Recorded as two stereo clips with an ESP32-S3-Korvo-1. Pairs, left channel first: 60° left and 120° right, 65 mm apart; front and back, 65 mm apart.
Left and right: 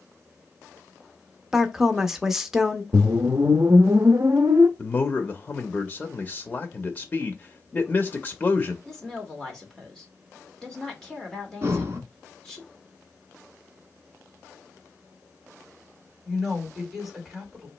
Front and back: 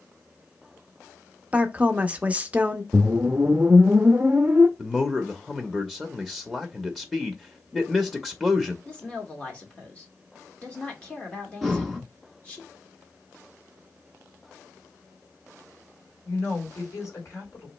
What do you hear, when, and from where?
1.5 s a woman speaking: 170° left, 0.6 m
2.9 s a whoosh: 115° right, 0.8 m
4.8 s a man speaking: 75° left, 0.7 m
8.8 s a woman speaking: 10° right, 1.2 m
11.6 s breathing: 90° right, 0.9 m
16.2 s a woman speaking: 30° right, 2.5 m